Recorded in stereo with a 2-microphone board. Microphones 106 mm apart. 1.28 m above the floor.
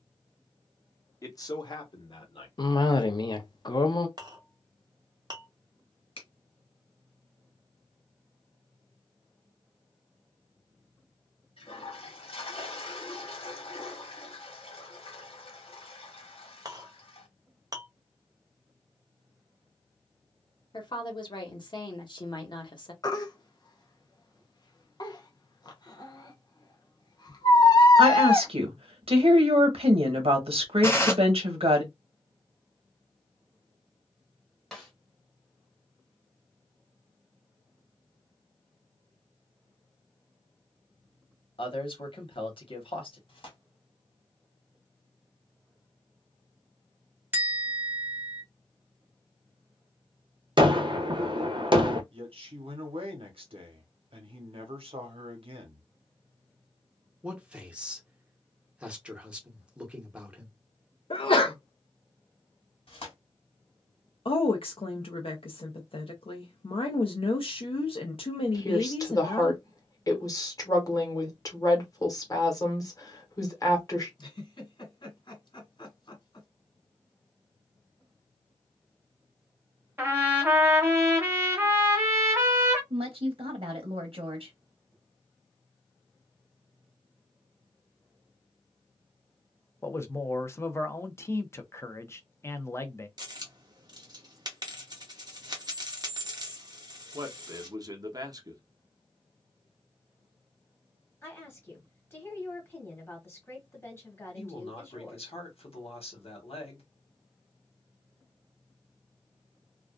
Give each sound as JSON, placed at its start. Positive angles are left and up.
{"t": 1.2, "sound": "a man speaking", "side_deg": 30, "distance_m": 0.9}
{"t": 2.6, "sound": "a cough", "side_deg": 50, "distance_m": 0.5}
{"t": 4.2, "sound": "a clink", "side_deg": -45, "distance_m": 0.7}
{"t": 6.2, "sound": "a finger snap", "side_deg": 65, "distance_m": 1.4}
{"t": 11.6, "sound": "a toilet flushing", "side_deg": 70, "distance_m": 1.4}
{"t": 16.6, "sound": "a clink", "side_deg": -40, "distance_m": 0.6}
{"t": 20.7, "sound": "a woman speaking", "side_deg": 50, "distance_m": 1.0}
{"t": 23.0, "sound": "a baby crying", "side_deg": 40, "distance_m": 0.5}
{"t": 28.0, "sound": "a woman speaking", "side_deg": -75, "distance_m": 1.0}
{"t": 30.8, "sound": "a gunshot", "side_deg": 25, "distance_m": 1.6}
{"t": 34.7, "sound": "a snare drum", "side_deg": 5, "distance_m": 0.8}
{"t": 41.6, "sound": "a man speaking", "side_deg": 60, "distance_m": 1.1}
{"t": 43.3, "sound": "tearing paper", "side_deg": 60, "distance_m": 1.2}
{"t": 47.3, "sound": "a bell", "side_deg": -20, "distance_m": 0.9}
{"t": 50.6, "sound": "a gunshot", "side_deg": -50, "distance_m": 0.6}
{"t": 52.1, "sound": "a man speaking", "side_deg": -65, "distance_m": 1.0}
{"t": 57.2, "sound": "a man speaking", "side_deg": -10, "distance_m": 0.9}
{"t": 61.1, "sound": "a sneeze", "side_deg": 65, "distance_m": 1.0}
{"t": 62.9, "sound": "tearing paper", "side_deg": 65, "distance_m": 1.4}
{"t": 64.2, "sound": "a woman speaking", "side_deg": 65, "distance_m": 0.6}
{"t": 68.5, "sound": "a woman speaking", "side_deg": 35, "distance_m": 1.1}
{"t": 74.2, "sound": "a giggle", "side_deg": 50, "distance_m": 1.6}
{"t": 80.0, "sound": "a trumpet", "side_deg": -25, "distance_m": 0.8}
{"t": 82.9, "sound": "a woman speaking", "side_deg": -70, "distance_m": 0.8}
{"t": 89.8, "sound": "a man speaking", "side_deg": 25, "distance_m": 0.5}
{"t": 93.2, "sound": "a dropped coin", "side_deg": -45, "distance_m": 0.8}
{"t": 97.1, "sound": "a man speaking", "side_deg": -40, "distance_m": 0.7}
{"t": 101.2, "sound": "a woman speaking", "side_deg": 25, "distance_m": 1.0}
{"t": 104.3, "sound": "a man speaking", "side_deg": 75, "distance_m": 1.3}